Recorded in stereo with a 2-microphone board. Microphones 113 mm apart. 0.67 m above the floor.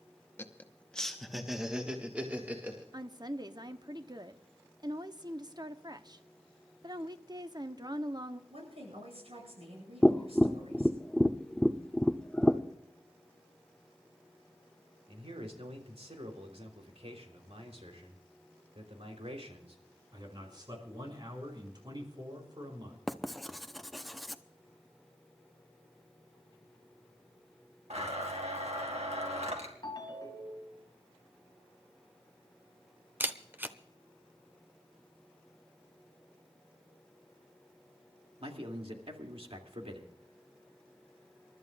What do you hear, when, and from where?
0.4 s laughter: 20° left (ahead or behind), 1.0 m; by 2.8 s 20° right (ahead or behind), 2 m
2.9 s a woman speaking: 40° right (ahead or behind), 0.9 m
8.5 s a woman speaking: 65° right (ahead or behind), 8.5 m
10.0 s tapping: 10° left (ahead or behind), 0.7 m
15.1 s a man speaking: 70° right (ahead or behind), 3.5 m
20.1 s a man speaking: 40° right (ahead or behind), 6.5 m
23.1 s writing: centre (ahead or behind), 0.7 m
27.9 s a blender: 90° right, 2.5 m
29.8 s a ringtone: 40° left (ahead or behind), 3 m
33.2 s a camera shutter: 20° right (ahead or behind), 0.8 m
38.4 s a man speaking: 60° right (ahead or behind), 2.5 m